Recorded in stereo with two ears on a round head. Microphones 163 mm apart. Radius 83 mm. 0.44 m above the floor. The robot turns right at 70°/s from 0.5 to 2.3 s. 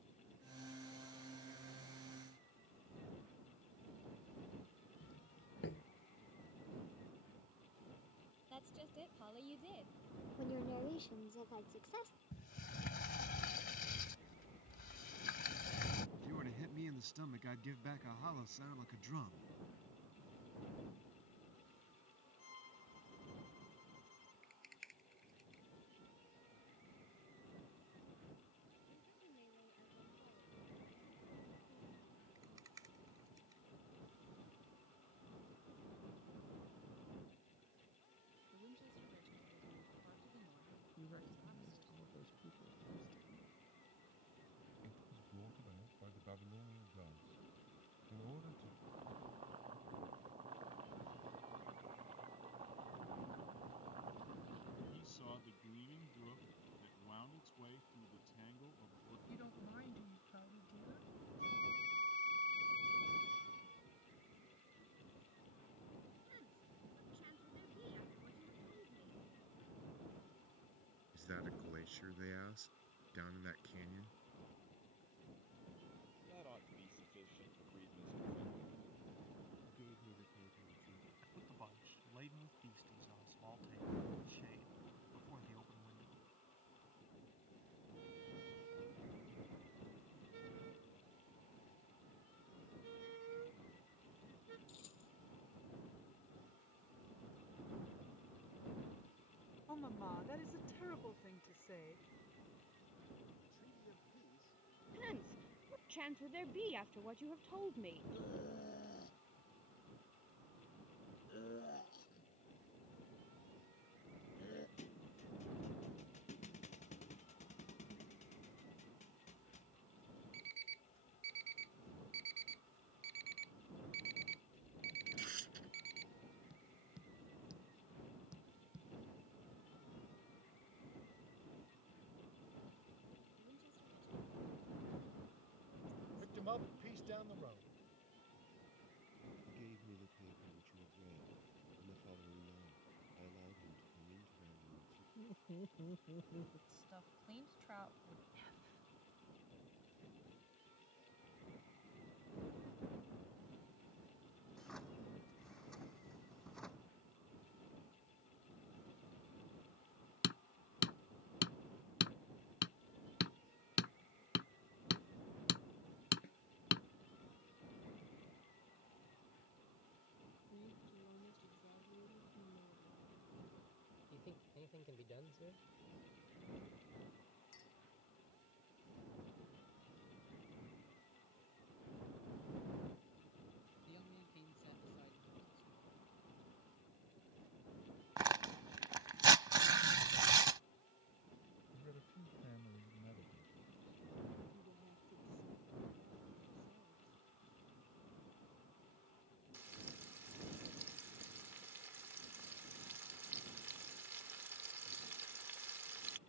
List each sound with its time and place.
5.0 s a doorbell: 60° left (ahead or behind)
8.5 s a woman speaking: 5° right (ahead or behind)
10.4 s a woman speaking: 25° left (ahead or behind)
12.3 s a sliding door: 55° left (ahead or behind)
16.2 s a man speaking: 75° right (ahead or behind)
22.4 s a violin: 85° left
24.4 s a rattle: centre (ahead or behind)
28.9 s a woman speaking: 60° left (ahead or behind)
32.4 s a rattle: 20° right (ahead or behind)
38.5 s a woman speaking: 60° right (ahead or behind)
41.0 s a woman speaking: 25° left (ahead or behind)
44.8 s a man speaking: 40° right (ahead or behind)
48.8 s boiling: 30° right (ahead or behind)
54.9 s a man speaking: 30° left (ahead or behind)
59.3 s a woman speaking: 65° left (ahead or behind)
61.4 s a flute: 45° left (ahead or behind)
66.2 s a woman speaking: 30° right (ahead or behind)
71.1 s a man speaking: 75° right (ahead or behind)
76.3 s a man speaking: 10° right (ahead or behind)
79.7 s a man speaking: 10° left (ahead or behind)
81.2 s a man speaking: 10° right (ahead or behind)
87.9 s a squeak: 75° right (ahead or behind)
94.7 s keys jangling: 85° left
99.7 s a woman speaking: 15° left (ahead or behind)
103.4 s a man speaking: 75° left (ahead or behind)
104.9 s a woman speaking: 5° right (ahead or behind)
108.1 s a scream: 50° left (ahead or behind)
114.8 s a thud: 40° left (ahead or behind)
120.3 s an alarm clock: 35° right (ahead or behind)
125.1 s tearing paper: 50° right (ahead or behind)
126.5 s tapping: 5° right (ahead or behind)
133.4 s a woman speaking: 80° right
136.2 s a man speaking: 40° right (ahead or behind)
139.5 s a man speaking: 40° right (ahead or behind)
145.2 s laughter: 45° left (ahead or behind)
146.7 s a woman speaking: 5° right (ahead or behind)
148.3 s whispering: 70° right (ahead or behind)
154.5 s a drawer: 5° left (ahead or behind)
160.2 s hammering: 70° left (ahead or behind)
166.2 s a snare drum: 50° left (ahead or behind)
170.5 s a woman speaking: 70° left (ahead or behind)
174.1 s a man speaking: 35° left (ahead or behind)
177.5 s a clink: 75° left (ahead or behind)
183.9 s a man speaking: 30° left (ahead or behind)
188.2 s tearing paper: 20° right (ahead or behind)
191.7 s a man speaking: 60° left (ahead or behind)
194.5 s a woman speaking: 55° right (ahead or behind)
199.5 s frying: 10° right (ahead or behind)